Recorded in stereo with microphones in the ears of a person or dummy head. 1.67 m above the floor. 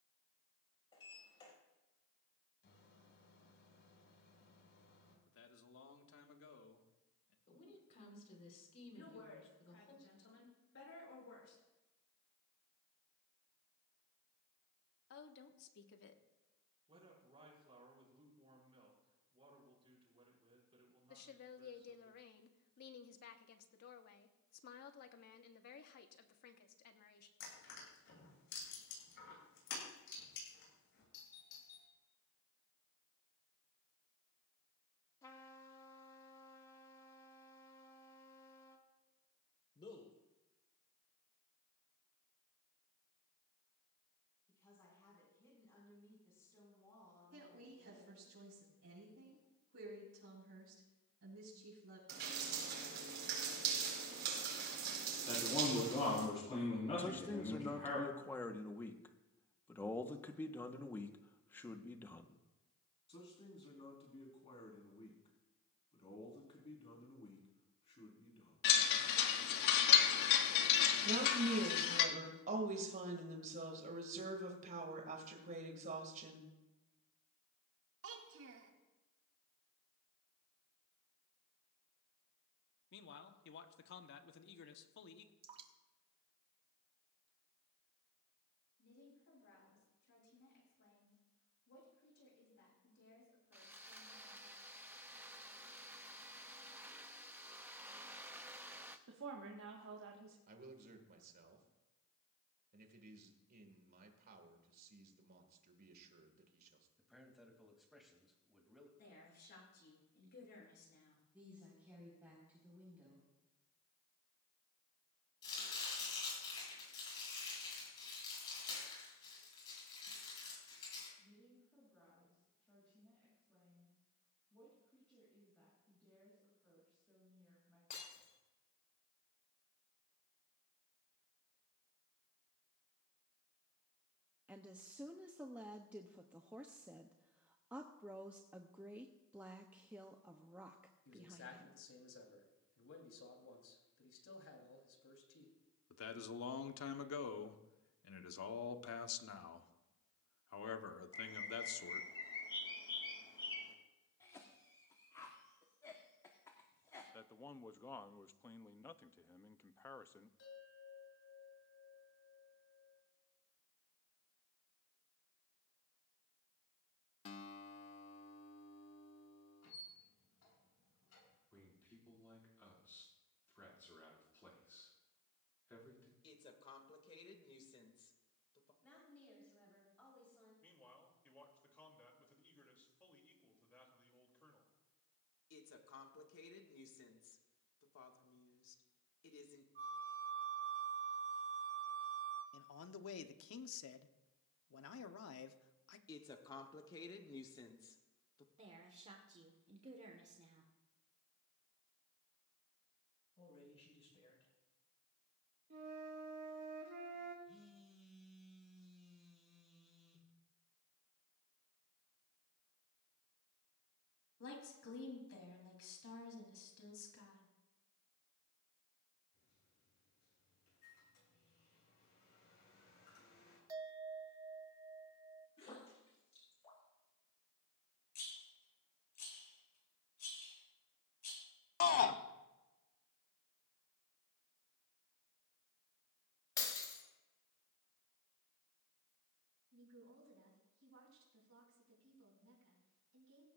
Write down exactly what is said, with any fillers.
But that is a long time ago. But when it comes to this scheme of yours... No worries, cried the gentleman. Better or worse? Oh, don't speak of it. Wet up rye flour with lukewarm milk. Water will do to wet it with, but it will not... The Chevalier de Lorraine, leaning his back against the doorway, smiled like a man in the very height of the frankest admiration. No. Because I have it hidden underneath the stone wall. Can't we have first choice of anything? Queried Tom Hurst, a mischief loved. That one was gone was plainly nothing. Such things are not to be acquired in a week, but all that could be done in a week should be done. Such things are not to be acquired in a week, but all that could be done in a week should be done. Mountaineers, however, always find in themselves a reserve of power after great exhaustion. Meanwhile, he watched the combat with an eagerness fully equal. Knitting her brows, Troutina exclaimed, "What creature is that who dares approach the former now held out his... I will exert myself, and if it is in my power to seize the monster, be assured that he shall... The parenthetical expressions would really... There, I've shocked you, in good earnest now. These are carried back to the window. Knitting her brows, Troutina exclaimed, "What creature is that who dares approach so near my..." And as soon as the lad did what the horse said, up rose a great black hill of rock behind him. He was exactly the same as ever, and Wendy saw at once that he still had all his first teeth. But that is a long time ago, and it is all past now. However, a thing of that sort... That the one was gone was plainly nothing to him in comparison... People like us, threats are out of place. Everything... It's a complicated nuisance. Mountaineers, however, always find... Meanwhile, he watched the combat with an eagerness fully equal to that of the old colonel. It's a complicated nuisance, the father mused. It isn't... And on the way, the king said, "When I arrive, I..." It's a complicated nuisance. The... There, I've shocked you, in good earnest now. Already she despaired. Lights gleamed there like stars in a still sky. When he grew old enough, he watched the flocks of the people of Mecca and gave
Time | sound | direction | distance
0.9 | a sliding door | 25° left (ahead or behind) | 5 m
2.6 | a microwave | 55° left (ahead or behind) | 5.5 m
5.3 | a man speaking | 75° left (ahead or behind) | 1.6 m
7.5 | a woman speaking | 40° left (ahead or behind) | 4.5 m
8.9 | a woman speaking | 90° left | 7.5 m
15.1 | a woman speaking | 65° left (ahead or behind) | 1.4 m
16.9 | a man speaking | 30° right (ahead or behind) | 6 m
21.1 | a woman speaking | 55° left (ahead or behind) | 1.2 m
27.4 | crushing | 65° left (ahead or behind) | 7.5 m
31.1 | a doorbell | 70° left (ahead or behind) | 8 m
35.2 | a trumpet | 20° left (ahead or behind) | 1.8 m
39.8 | a man speaking | 25° left (ahead or behind) | 1.5 m
44.5 | a woman speaking | 20° left (ahead or behind) | 5.5 m
47.3 | a woman speaking | 75° right (ahead or behind) | 5.5 m
52.1 | dripping | 65° right (ahead or behind) | 4.5 m
55.3 | a man speaking | 30° left (ahead or behind) | 5 m
57.0 | a man speaking | 15° left (ahead or behind) | 1.1 m
63.1 | a man speaking | 30° left (ahead or behind) | 4.5 m
68.6 | a chime | 60° left (ahead or behind) | 1.7 m
71.0 | a woman speaking | 45° right (ahead or behind) | 2.5 m
78.0 | a child speaking | 70° right (ahead or behind) | 2 m
82.9 | a man speaking | 65° left (ahead or behind) | 1.1 m
85.4 | dripping | 30° right (ahead or behind) | 1.1 m
88.8 | a woman speaking | 60° left (ahead or behind) | 8.5 m
93.5 | sawing | 10° right (ahead or behind) | 0.6 m
99.1 | a woman speaking | 65° right (ahead or behind) | 1.5 m
100.5 | a man speaking | 50° right (ahead or behind) | 1.9 m
107.0 | a man speaking | centre (ahead or behind) | 2.5 m
109.0 | a woman speaking | 55° left (ahead or behind) | 8 m
111.3 | a woman speaking | 10° right (ahead or behind) | 4.5 m
115.4 | chopping | 25° left (ahead or behind) | 9 m
121.2 | a woman speaking | 5° left (ahead or behind) | 8.5 m
127.9 | breaking glass | 40° left (ahead or behind) | 7.5 m
134.5 | a woman speaking | 10° right (ahead or behind) | 0.7 m
141.1 | a man speaking | 80° left | 3.5 m
145.9 | a man speaking | 85° left | 1.1 m
151.1 | a bird | 30° left (ahead or behind) | 1.7 m
154.2 | a cough | 20° left (ahead or behind) | 1.2 m
157.1 | a man speaking | 15° left (ahead or behind) | 0.5 m
160.4 | a bell | 65° left (ahead or behind) | 7.5 m
167.2 | a guitar | 35° left (ahead or behind) | 0.7 m
169.6 | a squeak | 75° left (ahead or behind) | 9 m
171.5 | a man speaking | 10° left (ahead or behind) | 5.5 m
176.2 | a woman speaking | 30° left (ahead or behind) | 2 m
178.8 | a woman speaking | 10° left (ahead or behind) | 4.5 m
180.6 | a man speaking | 10° left (ahead or behind) | 3 m
185.5 | a woman speaking | 75° left (ahead or behind) | 1.8 m
189.8 | a flute | 60° right (ahead or behind) | 2.5 m
192.5 | a man speaking | 90° left | 0.9 m
196.1 | a woman speaking | 25° left (ahead or behind) | 1.0 m
198.6 | a woman speaking | 35° right (ahead or behind) | 1.4 m
203.4 | a man speaking | 35° left (ahead or behind) | 6 m
205.7 | a flute | 55° right (ahead or behind) | 2.5 m
207.4 | a phone buzzing | centre (ahead or behind) | 1.6 m
214.4 | a woman speaking | 80° left | 3.5 m
219.3 | a microwave | 55° left (ahead or behind) | 9 m
223.7 | a bell | 20° right (ahead or behind) | 0.8 m
225.6 | a splash | 35° left (ahead or behind) | 7.5 m
228.2 | a rattle | 50° left (ahead or behind) | 8 m
231.8 | a shout | 50° left (ahead or behind) | 1.0 m
236.6 | breaking glass | 25° left (ahead or behind) | 3.5 m
239.7 | a woman speaking | 80° right | 5.5 m